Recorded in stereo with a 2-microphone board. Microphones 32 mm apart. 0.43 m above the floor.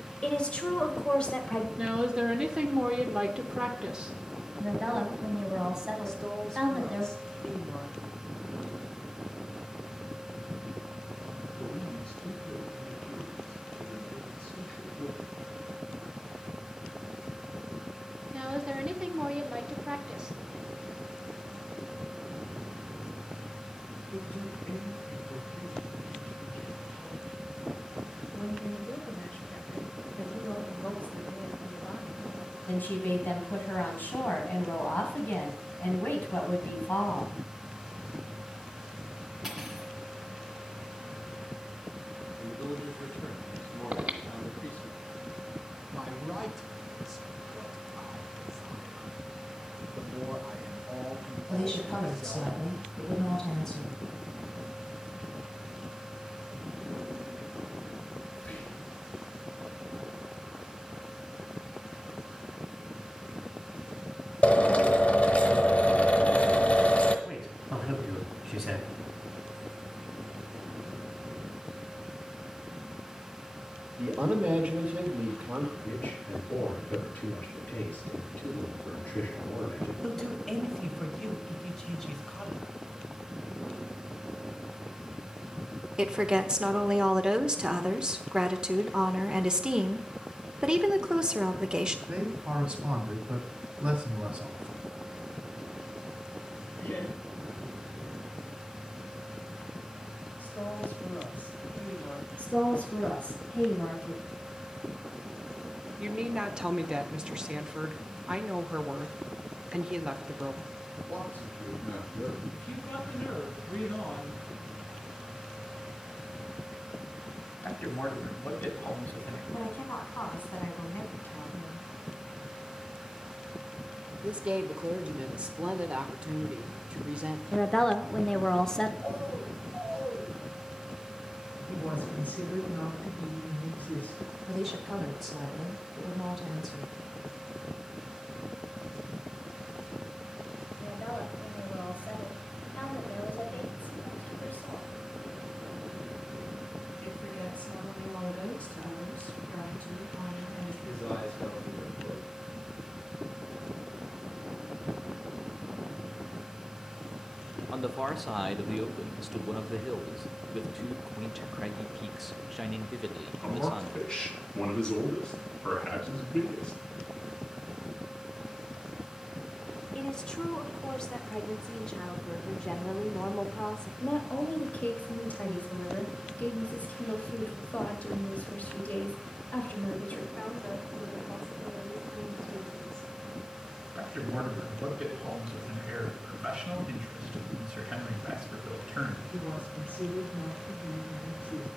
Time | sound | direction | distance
0.2 | a woman speaking | 35° left (ahead or behind) | 1.7 m
1.8 | a woman speaking | 20° right (ahead or behind) | 1.0 m
4.6 | a woman speaking | 15° right (ahead or behind) | 2.5 m
6.0 | a woman speaking | 20° left (ahead or behind) | 2.0 m
11.6 | a man speaking | 45° left (ahead or behind) | 2.5 m
18.3 | a woman speaking | 25° right (ahead or behind) | 1.3 m
24.1 | a man speaking | 45° left (ahead or behind) | 6 m
28.3 | a woman speaking | 50° left (ahead or behind) | 2.5 m
32.7 | a woman speaking | 70° left (ahead or behind) | 3 m
39.4 | cutlery clinking | 5° right (ahead or behind) | 2.5 m
42.4 | a man speaking | 50° left (ahead or behind) | 3 m
43.9 | breathing | 50° right (ahead or behind) | 1.4 m
45.9 | a man speaking | 5° right (ahead or behind) | 2 m
51.5 | a woman speaking | 15° left (ahead or behind) | 3 m
58.4 | whispering | 45° left (ahead or behind) | 1.5 m
64.4 | a drill | 40° left (ahead or behind) | 1.1 m
67.2 | a man speaking | 5° right (ahead or behind) | 3.5 m
74.0 | a man speaking | 50° right (ahead or behind) | 1.4 m
75.8 | a man speaking | 55° left (ahead or behind) | 7 m
80.0 | a man speaking | 15° left (ahead or behind) | 2.5 m
86.0 | a woman speaking | 25° right (ahead or behind) | 1.0 m
92.1 | a man speaking | 35° right (ahead or behind) | 2.5 m
96.8 | laughter | 55° left (ahead or behind) | 7 m
100.4 | a woman speaking | 55° left (ahead or behind) | 2 m
102.4 | a woman speaking | 45° left (ahead or behind) | 5 m
106.0 | a woman speaking | 25° right (ahead or behind) | 0.9 m
111.1 | a man speaking | 60° left (ahead or behind) | 7.5 m
112.5 | a woman speaking | 50° left (ahead or behind) | 5 m
117.6 | a man speaking | 70° left (ahead or behind) | 2.5 m
119.5 | a woman speaking | 75° left (ahead or behind) | 3 m
124.2 | a woman speaking | 40° right (ahead or behind) | 1.1 m
127.5 | a woman speaking | 20° left (ahead or behind) | 0.7 m
129.0 | a bird | 55° left (ahead or behind) | 4.5 m
131.7 | a woman speaking | 55° left (ahead or behind) | 6 m
134.5 | a woman speaking | 5° right (ahead or behind) | 2.5 m
140.8 | a woman speaking | 60° left (ahead or behind) | 2.5 m
147.0 | a woman speaking | 45° left (ahead or behind) | 5.5 m
150.8 | a man speaking | 30° left (ahead or behind) | 4.5 m
157.7 | a man speaking | 5° right (ahead or behind) | 0.7 m
163.4 | a man speaking | 25° left (ahead or behind) | 3 m
169.9 | a woman speaking | 25° left (ahead or behind) | 1.0 m
174.0 | a woman speaking | 50° left (ahead or behind) | 1.9 m
180.3 | a woman speaking | 25° left (ahead or behind) | 3 m
183.9 | a man speaking | 20° right (ahead or behind) | 3.5 m
189.3 | a woman speaking | 50° left (ahead or behind) | 6.5 m